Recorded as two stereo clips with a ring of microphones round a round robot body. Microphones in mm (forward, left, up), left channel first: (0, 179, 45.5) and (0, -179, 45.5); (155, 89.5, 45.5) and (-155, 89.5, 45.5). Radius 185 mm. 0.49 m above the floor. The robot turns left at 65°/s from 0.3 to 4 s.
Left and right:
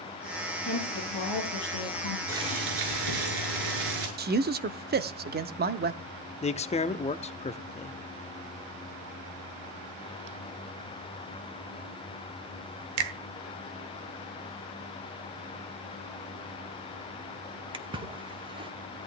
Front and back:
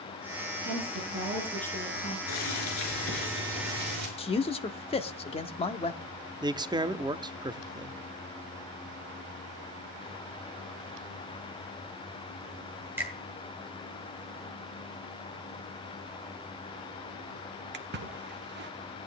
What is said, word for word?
Thanks for that. I appreciate it. Thanks. She uses her fists against my weapon. The experiment works perfectly.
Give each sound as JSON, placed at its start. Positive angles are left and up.
{"t": 0.6, "sound": "a woman speaking", "azimuth_deg": 150, "distance_m": 6.0}
{"t": 2.3, "sound": "boiling", "azimuth_deg": -5, "distance_m": 6.0}
{"t": 4.2, "sound": "a man speaking", "azimuth_deg": -55, "distance_m": 0.7}
{"t": 6.4, "sound": "a man speaking", "azimuth_deg": 125, "distance_m": 0.7}
{"t": 13.0, "sound": "a finger snap", "azimuth_deg": -95, "distance_m": 1.1}
{"t": 17.7, "sound": "a splash", "azimuth_deg": -155, "distance_m": 1.1}